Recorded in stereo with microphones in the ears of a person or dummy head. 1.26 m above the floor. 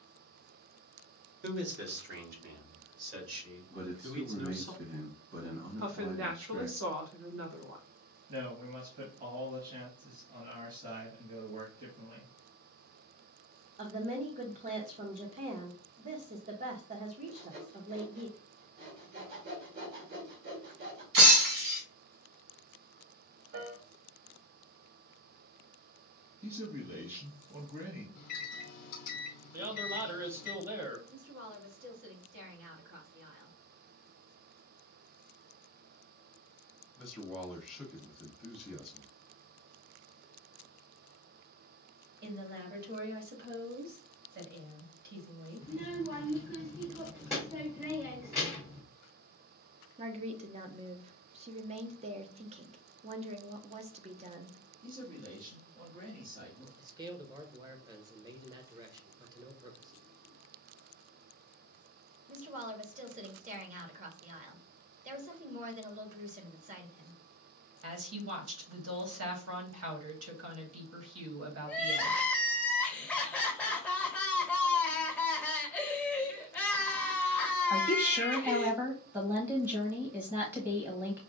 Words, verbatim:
"Who is this strange man," said she, but it "who eats no salt?" To him, but an Puffin naturally saw it in another one. No, we must put all the chances on our side and go to work differently. Of the many good plants from Japan, this is the best that has reached us of late years. He's a relation on Granny. The other ladder is still there. Mister Waller was still sitting staring out across the aisle. Mister Waller shook it with enthusiasm. "In the laboratory, I suppose?" said Anne, teasingly. "No one, because he got no play-eggs." Marguerite did not move. She remained there thinking, wondering what was to be done. "He's a relation on Granny's side." I scaled the barbed wire fence and made in that direction, but to no purpose. Mister Waller was still sitting staring out across the aisle. There was something more than a little gruesome in the sight of him. As he watched, the dull saffron powder took on a deeper hue about the edge. Are you sure, however, the London journey is not to be a link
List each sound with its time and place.
1.4 s a man speaking: 60° right (ahead or behind), 1.5 m; by 4.7 s 50° right (ahead or behind), 3.5 m
3.7 s a man speaking: 55° right (ahead or behind), 1.1 m
5.8 s a woman speaking: 70° right (ahead or behind), 1.0 m
8.3 s a man speaking: 40° right (ahead or behind), 1.7 m
13.8 s a woman speaking: 40° right (ahead or behind), 0.7 m
17.3 s sawing: 50° right (ahead or behind), 2.5 m
21.1 s breaking glass: 65° right (ahead or behind), 2 m
23.5 s a piano: 45° right (ahead or behind), 0.9 m
26.4 s a man speaking: 30° right (ahead or behind), 1.3 m
28.1 s a microwave: 45° left (ahead or behind), 0.7 m
29.5 s a man speaking: 15° right (ahead or behind), 1.0 m
31.1 s a woman speaking: 70° right (ahead or behind), 1.9 m
37.0 s a man speaking: centre (ahead or behind), 1.0 m
42.2 s a woman speaking: 55° right (ahead or behind), 2.0 m
45.6 s a child speaking: centre (ahead or behind), 1.0 m
50.0 s a woman speaking: 35° right (ahead or behind), 0.7 m
54.8 s a man speaking: 45° right (ahead or behind), 3 m
56.8 s a man speaking: 20° right (ahead or behind), 0.9 m
62.3 s a woman speaking: 40° right (ahead or behind), 1.3 m
67.8 s a woman speaking: 80° right, 1.6 m
71.7 s crying: 5° left (ahead or behind), 1.0 m
77.7 s a woman speaking: 10° right (ahead or behind), 1.0 m